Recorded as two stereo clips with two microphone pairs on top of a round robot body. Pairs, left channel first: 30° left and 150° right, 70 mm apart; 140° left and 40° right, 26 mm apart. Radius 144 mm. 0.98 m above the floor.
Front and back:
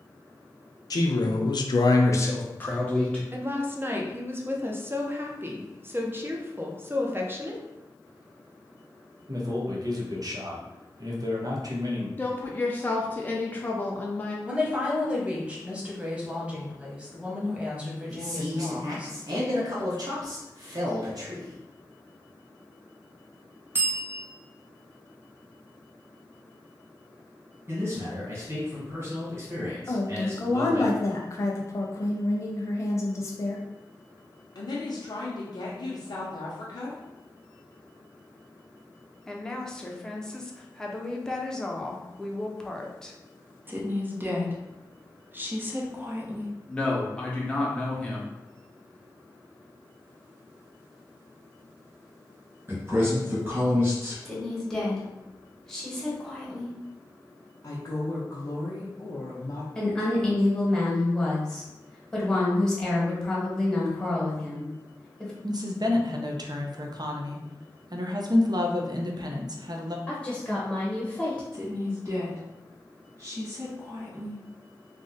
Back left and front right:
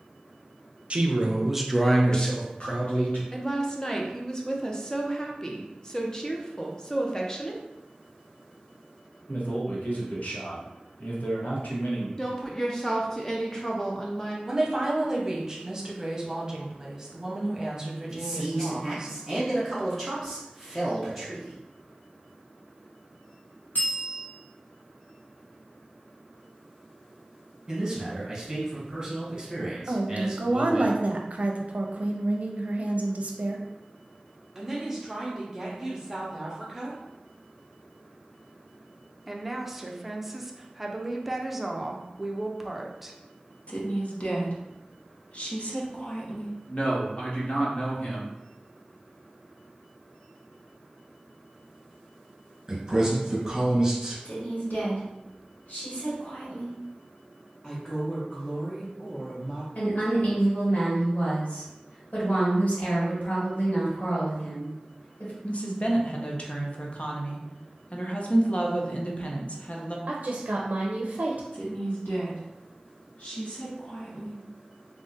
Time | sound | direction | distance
0.9 | a man speaking | straight ahead | 0.6 m
3.3 | a woman speaking | 135° right | 0.7 m
9.3 | a man speaking | 175° left | 0.8 m
12.2 | a woman speaking | 50° left | 0.6 m
14.4 | a woman speaking | 85° right | 1.1 m
18.1 | a man speaking | 130° right | 0.8 m
23.8 | a bell | 145° left | 0.5 m
27.7 | a man speaking | 100° right | 1.4 m
29.9 | a woman speaking | 20° right | 0.6 m
34.5 | a woman speaking | 30° left | 0.7 m
39.3 | a woman speaking | 40° right | 0.6 m
43.7 | a woman speaking | 170° left | 0.8 m
46.7 | a man speaking | 100° left | 1.1 m
52.7 | a man speaking | 95° right | 1.5 m
54.2 | a woman speaking | 110° left | 1.2 m
57.6 | a woman speaking | 65° left | 0.7 m
59.8 | a woman speaking | 105° left | 1.4 m
65.4 | a woman speaking | 165° right | 0.6 m
70.1 | a woman speaking | 55° right | 0.6 m
71.5 | a woman speaking | 165° left | 1.3 m